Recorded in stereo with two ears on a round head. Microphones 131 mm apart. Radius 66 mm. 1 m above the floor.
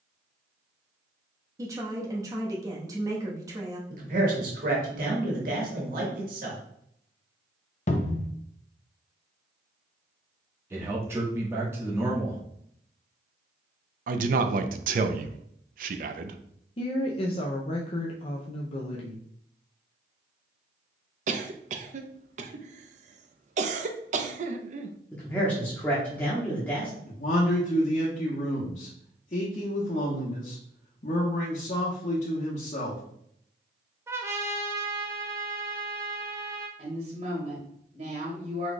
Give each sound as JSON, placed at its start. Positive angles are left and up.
{"t": 1.6, "sound": "a woman speaking", "side_deg": -25, "distance_m": 1.2}
{"t": 3.9, "sound": "a man speaking", "side_deg": -60, "distance_m": 1.6}
{"t": 7.9, "sound": "a cupboard door", "side_deg": 50, "distance_m": 0.6}
{"t": 10.7, "sound": "a man speaking", "side_deg": -20, "distance_m": 1.4}
{"t": 14.1, "sound": "a man speaking", "side_deg": -60, "distance_m": 0.6}
{"t": 16.8, "sound": "a woman speaking", "side_deg": 40, "distance_m": 0.6}
{"t": 21.3, "sound": "a cough", "side_deg": -50, "distance_m": 0.6}
{"t": 25.1, "sound": "a man speaking", "side_deg": 10, "distance_m": 1.0}
{"t": 27.1, "sound": "a man speaking", "side_deg": 50, "distance_m": 1.1}
{"t": 34.1, "sound": "a trumpet", "side_deg": -20, "distance_m": 0.7}
{"t": 36.8, "sound": "a woman speaking", "side_deg": -50, "distance_m": 2.5}